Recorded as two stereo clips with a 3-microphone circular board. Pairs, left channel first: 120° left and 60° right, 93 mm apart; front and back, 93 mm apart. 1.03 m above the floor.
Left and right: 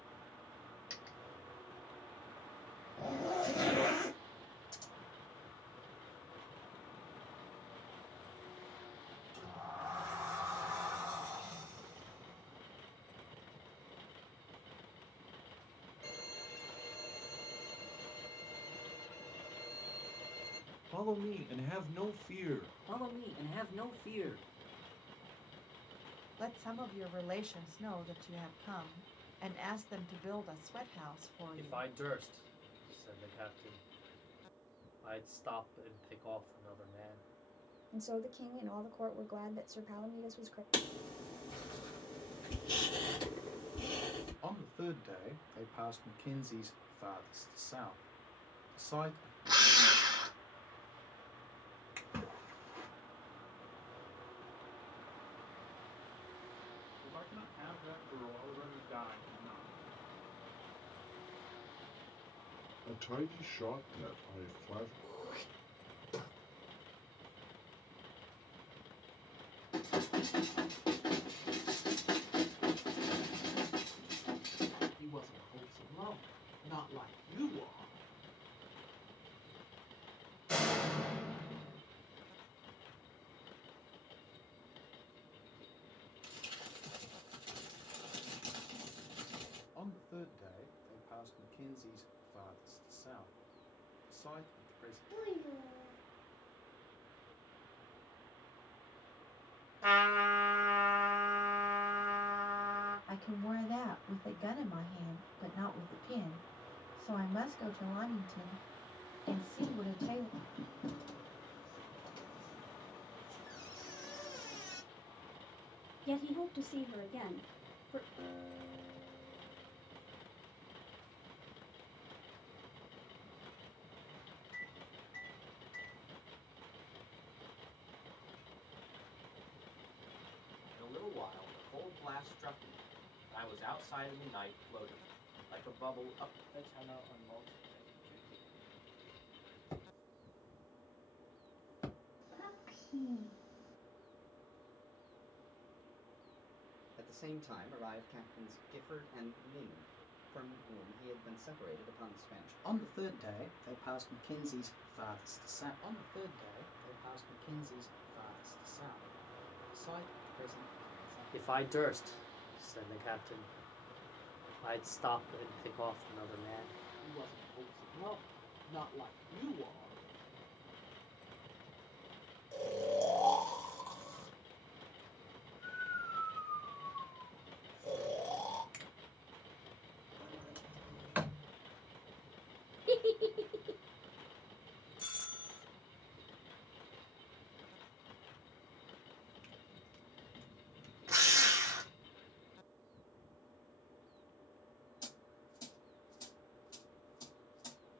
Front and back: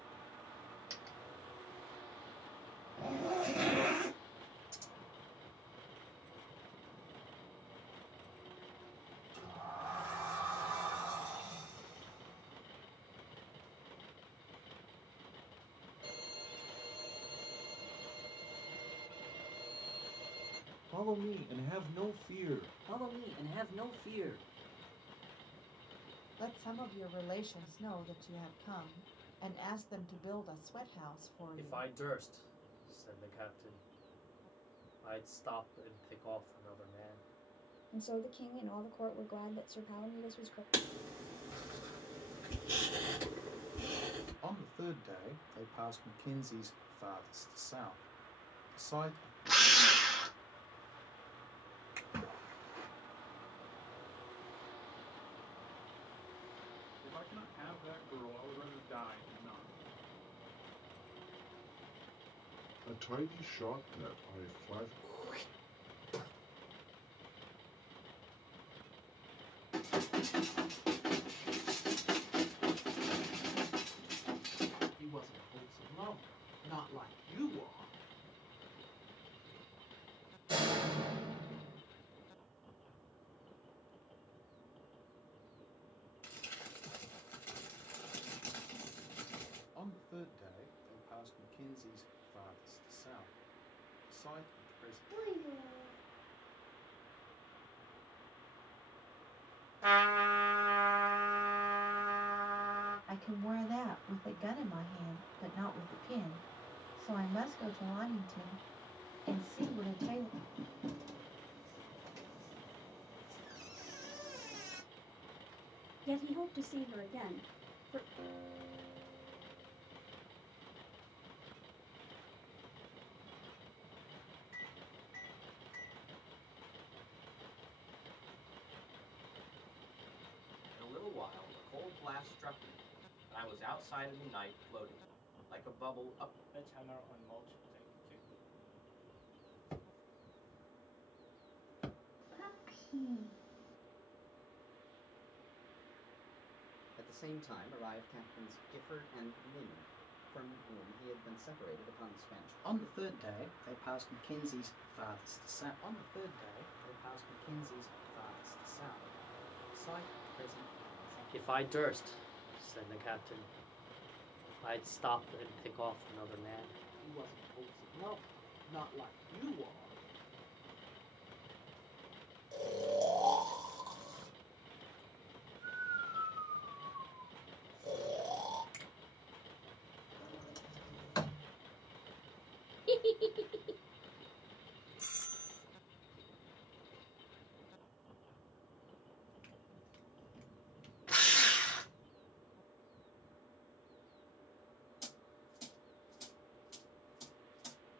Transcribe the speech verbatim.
Follow me and have no fear. Follow me and have no fear. Let some of your relations know that you have come, and ask them to build a sweat house for you. If I durst, said the captain, I'd stop and pick off another man. And so the king and all the court were glad that Sir Palomides was crippled. On the third day, they passed Mackenzie's farthest south. The sight If I cannot have that girl, I would rather die than not. A tiny shot net I flash. He wasn't wholesome lover, not like you are. On the third day, they passed Mackenzie's farthest south. The site at the present. I can wear that with a gun in my hand, but not with a pin. So I must go to Lymington and see what a tailor... Yet he hoped to see her again, for... In a little while, a cold blast struck me, and I was outside in the night, floating, like a bubble up... Let's hammer on mulch, take two. Puppy. At the same time arrived Captains Gifford and Ming, from whom he had been separated upon the Spanish. On the third day, they passed Mackenzie's farthest south. On the third day, they passed Mackenzie's farthest south. The site at the present Alexander. If I durst, said the captain, I'd stop and pick off another man. He wasn't wholesome lover, not like you are.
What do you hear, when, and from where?
0.9 s a dropped coin: 130° right, 1.5 m
3.0 s a zipper: 105° left, 1.3 m
4.7 s scissors: 125° left, 1.3 m
9.3 s a sliding door: 120° right, 1.4 m
16.0 s a violin: 170° left, 0.7 m
20.9 s a man speaking: 155° right, 0.7 m
22.9 s a man speaking: 170° left, 1.0 m
26.4 s a woman speaking: 20° left, 0.6 m
31.6 s a man speaking: straight ahead, 0.8 m
37.9 s a woman speaking: 15° right, 0.5 m
40.7 s writing: 120° left, 1.6 m
44.4 s a man speaking: 130° right, 0.9 m
49.5 s a drill: 90° right, 0.7 m
52.0 s a splash: 120° right, 1.2 m
57.0 s a man speaking: 65° right, 1.0 m
62.9 s a man speaking: 85° left, 1.1 m
65.0 s throat clearing: 85° left, 0.9 m
69.7 s dishes clattering: 90° left, 0.8 m
75.0 s a woman speaking: 85° left, 2 m
80.5 s a door slam: 160° right, 1.0 m
86.2 s crumpling: 65° right, 1.2 m
89.8 s a man speaking: 80° left, 0.6 m
95.1 s a child speaking: 135° left, 1.4 m
99.8 s a trumpet: 120° right, 1.5 m
103.1 s a woman speaking: 95° left, 1.9 m
109.3 s knocking: 130° left, 1.6 m
116.1 s a woman speaking: 130° left, 1.0 m
118.2 s a guitar: 120° right, 1.1 m
124.5 s a microwave: 115° left, 2.0 m
130.8 s a man speaking: 90° left, 1.9 m
136.5 s hammering: 85° left, 1.5 m
142.2 s a child speaking: 75° left, 1.6 m
147.0 s a man speaking: 40° right, 0.8 m
152.6 s a man speaking: 75° left, 1.5 m
155.8 s a man speaking: 65° right, 0.8 m
161.3 s a man speaking: 75° left, 0.6 m
167.0 s a woman speaking: 115° left, 1.8 m
172.5 s snoring: 165° left, 1.1 m
178.7 s a finger snap: 140° right, 1.1 m
180.2 s a sliding door: 5° left, 0.6 m
182.9 s a giggle: 5° right, 0.5 m
185.0 s a doorbell: 120° left, 1.9 m
189.2 s footsteps: 125° right, 1.1 m; by 192.1 s 90° left, 1.7 m
191.1 s a drill: 65° right, 0.6 m
195.0 s a dropped coin: 90° left, 1.7 m